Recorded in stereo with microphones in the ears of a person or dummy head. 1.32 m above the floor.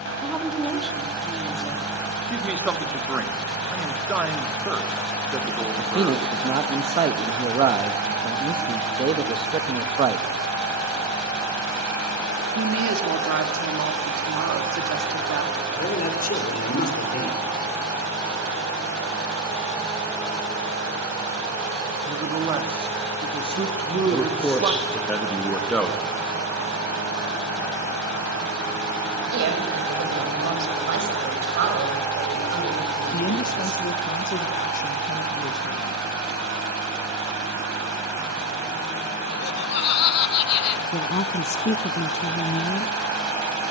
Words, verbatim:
Father, Lord? Give me something to drink. I am dying of thirst, said the golden bird. Felix was not in sight when he arrived. For an instant, David was stricken with fright. We may as well drive to the mountain tomorrow, suggested Jack. Very enough children, you must have been. Nevertheless, it was so cruel. Of course, it had to be worked out. Yeah, because of the monster bicycle is following. The indispensable positive action cannot be attained. You'll often speak of me, Father Mary.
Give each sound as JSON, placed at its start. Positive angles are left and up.
{"t": 0.2, "sound": "a woman speaking", "side_deg": 0, "distance_m": 2.5}
{"t": 2.3, "sound": "a man speaking", "side_deg": 0, "distance_m": 2.0}
{"t": 5.8, "sound": "a man speaking", "side_deg": -25, "distance_m": 2.0}
{"t": 12.6, "sound": "a woman speaking", "side_deg": -80, "distance_m": 3.5}
{"t": 15.7, "sound": "a man speaking", "side_deg": 50, "distance_m": 4.0}
{"t": 22.1, "sound": "a man speaking", "side_deg": -25, "distance_m": 2.0}
{"t": 24.1, "sound": "a man speaking", "side_deg": 10, "distance_m": 2.5}
{"t": 29.3, "sound": "a woman speaking", "side_deg": -70, "distance_m": 8.0}
{"t": 33.1, "sound": "a man speaking", "side_deg": 40, "distance_m": 1.5}
{"t": 39.3, "sound": "laughter", "side_deg": 50, "distance_m": 0.7}
{"t": 40.9, "sound": "a woman speaking", "side_deg": 30, "distance_m": 0.5}